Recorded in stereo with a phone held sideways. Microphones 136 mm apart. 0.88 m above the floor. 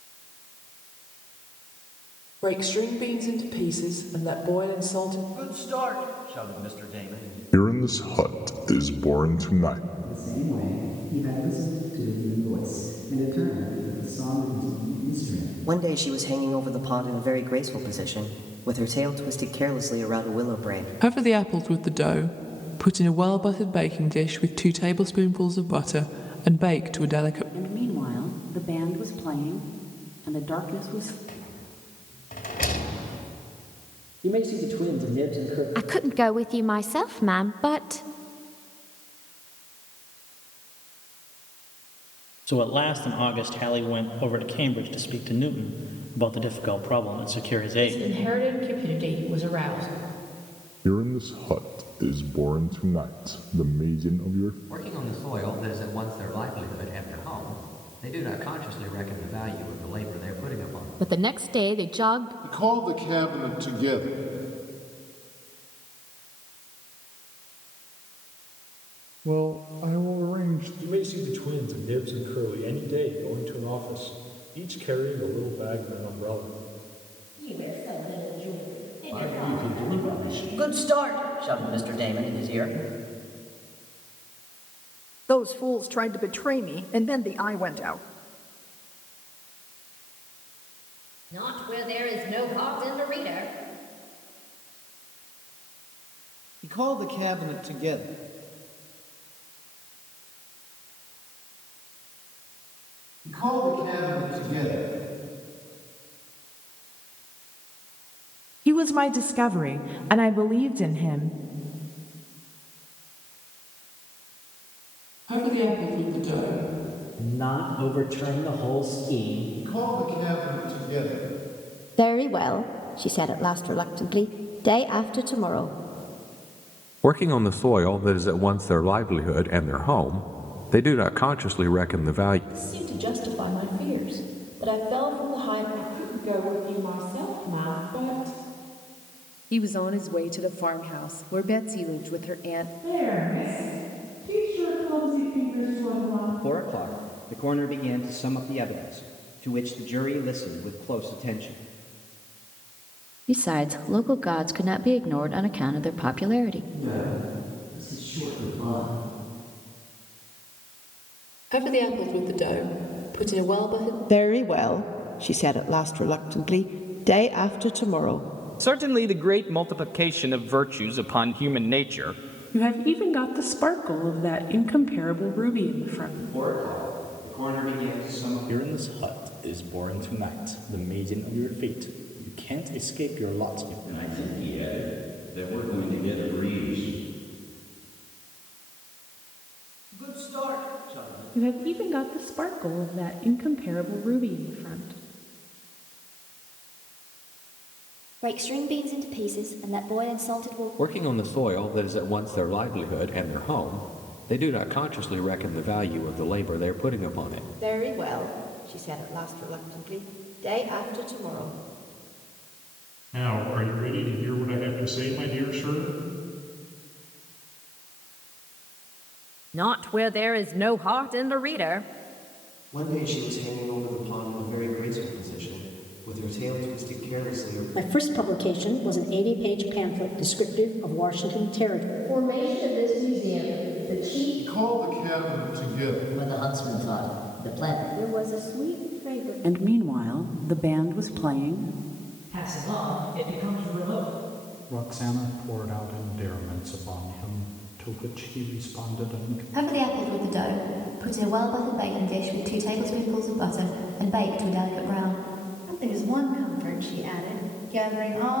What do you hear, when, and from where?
2.4 s a woman speaking: 30° left (ahead or behind), 2.5 m
5.3 s a man speaking: 10° right (ahead or behind), 4.5 m
7.5 s a man speaking: 25° left (ahead or behind), 0.9 m
10.0 s a man speaking: 15° right (ahead or behind), 9 m
15.7 s a man speaking: 25° right (ahead or behind), 1.7 m
21.0 s a woman speaking: centre (ahead or behind), 0.8 m
27.5 s a woman speaking: 15° left (ahead or behind), 2 m
31.3 s a rattle: 75° left (ahead or behind), 2.5 m
34.2 s a man speaking: 75° right (ahead or behind), 2 m
35.8 s a woman speaking: centre (ahead or behind), 0.5 m
42.5 s a man speaking: 60° left (ahead or behind), 1.5 m
47.8 s a woman speaking: 50° right (ahead or behind), 4.5 m
50.9 s a man speaking: 35° right (ahead or behind), 0.5 m
54.7 s a man speaking: 10° left (ahead or behind), 5 m
61.0 s a woman speaking: 30° right (ahead or behind), 0.6 m
62.4 s a man speaking: 35° right (ahead or behind), 2 m
69.2 s a man speaking: 65° right (ahead or behind), 0.8 m
70.8 s a man speaking: 55° right (ahead or behind), 3.5 m
77.4 s a woman speaking: 30° left (ahead or behind), 7.5 m
79.1 s a man speaking: 30° right (ahead or behind), 5.5 m
80.5 s a man speaking: 35° right (ahead or behind), 4.5 m
85.3 s a woman speaking: 10° left (ahead or behind), 0.7 m
91.3 s a woman speaking: 80° right, 3.5 m
96.6 s a man speaking: 55° right (ahead or behind), 1.4 m
103.2 s a man speaking: 35° right (ahead or behind), 6.5 m
108.7 s a woman speaking: 10° right (ahead or behind), 1.0 m
115.3 s a woman speaking: 40° right (ahead or behind), 9.5 m
117.2 s a man speaking: 25° left (ahead or behind), 2.5 m
119.6 s a man speaking: 35° left (ahead or behind), 5.5 m
122.0 s a woman speaking: 35° left (ahead or behind), 0.9 m
127.0 s a man speaking: 15° left (ahead or behind), 0.6 m
132.5 s a woman speaking: 40° right (ahead or behind), 4 m
135.8 s a woman speaking: 55° right (ahead or behind), 3.5 m
139.5 s a woman speaking: 75° left (ahead or behind), 1.0 m
142.8 s a woman speaking: 25° right (ahead or behind), 8 m
146.3 s a man speaking: 60° left (ahead or behind), 1.2 m
153.3 s a woman speaking: 10° right (ahead or behind), 0.9 m
156.7 s a woman speaking: 40° right (ahead or behind), 8 m
161.5 s a woman speaking: 75° left (ahead or behind), 2.5 m
164.1 s a woman speaking: 50° left (ahead or behind), 0.8 m
168.6 s a man speaking: 20° right (ahead or behind), 0.7 m
172.5 s a woman speaking: 15° left (ahead or behind), 1.8 m
176.2 s a man speaking: 40° right (ahead or behind), 9.5 m
178.5 s a man speaking: 65° right (ahead or behind), 2 m
183.8 s a man speaking: 35° left (ahead or behind), 10 m
189.9 s a man speaking: 40° right (ahead or behind), 7.5 m
191.3 s a woman speaking: 10° right (ahead or behind), 1.3 m
198.2 s a woman speaking: 55° right (ahead or behind), 2 m
200.8 s a man speaking: 55° left (ahead or behind), 1.3 m
207.6 s a woman speaking: 50° right (ahead or behind), 3.5 m
213.1 s a man speaking: 5° right (ahead or behind), 7 m
219.5 s a woman speaking: 15° right (ahead or behind), 0.5 m
222.7 s a man speaking: 45° left (ahead or behind), 9 m
227.8 s a woman speaking: 40° left (ahead or behind), 2.5 m
231.9 s a woman speaking: 25° right (ahead or behind), 5 m
234.4 s a man speaking: 85° right, 7.5 m
236.1 s a man speaking: 30° left (ahead or behind), 7 m
237.9 s a woman speaking: 45° right (ahead or behind), 2.5 m
239.4 s a woman speaking: 15° right (ahead or behind), 1.3 m
242.3 s a man speaking: 50° right (ahead or behind), 7.5 m
244.7 s a man speaking: 5° right (ahead or behind), 2.5 m
249.5 s a woman speaking: 20° right (ahead or behind), 5.5 m
255.7 s a woman speaking: 70° right (ahead or behind), 5.5 m